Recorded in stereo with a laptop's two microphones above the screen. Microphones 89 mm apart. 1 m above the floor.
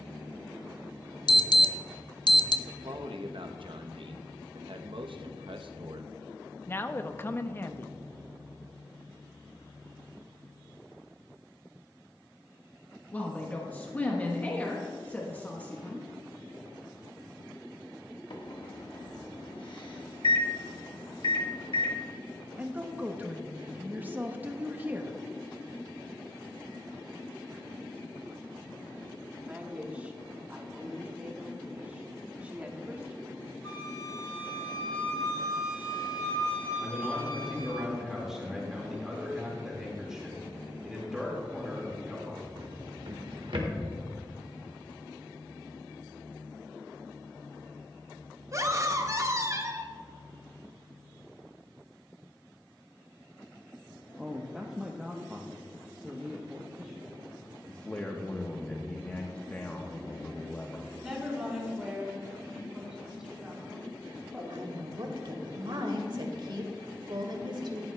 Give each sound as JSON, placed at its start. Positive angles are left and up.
{"t": 1.3, "sound": "an alarm", "side_deg": 55, "distance_m": 0.7}
{"t": 2.7, "sound": "a man speaking", "side_deg": -75, "distance_m": 0.7}
{"t": 6.7, "sound": "a man speaking", "side_deg": 25, "distance_m": 0.7}
{"t": 13.1, "sound": "a woman speaking", "side_deg": 20, "distance_m": 1.0}
{"t": 18.3, "sound": "a microwave", "side_deg": 65, "distance_m": 1.3}
{"t": 22.6, "sound": "a woman speaking", "side_deg": -20, "distance_m": 0.7}
{"t": 29.5, "sound": "a woman speaking", "side_deg": -15, "distance_m": 1.0}
{"t": 33.6, "sound": "a flute", "side_deg": 70, "distance_m": 3.0}
{"t": 36.8, "sound": "a man speaking", "side_deg": -5, "distance_m": 1.8}
{"t": 42.6, "sound": "a drawer", "side_deg": -70, "distance_m": 1.4}
{"t": 48.5, "sound": "a scream", "side_deg": -35, "distance_m": 0.8}
{"t": 54.2, "sound": "a man speaking", "side_deg": -10, "distance_m": 0.8}
{"t": 57.7, "sound": "a man speaking", "side_deg": 15, "distance_m": 1.0}
{"t": 61.0, "sound": "a woman speaking", "side_deg": -5, "distance_m": 3.5}
{"t": 64.5, "sound": "a woman speaking", "side_deg": -60, "distance_m": 1.6}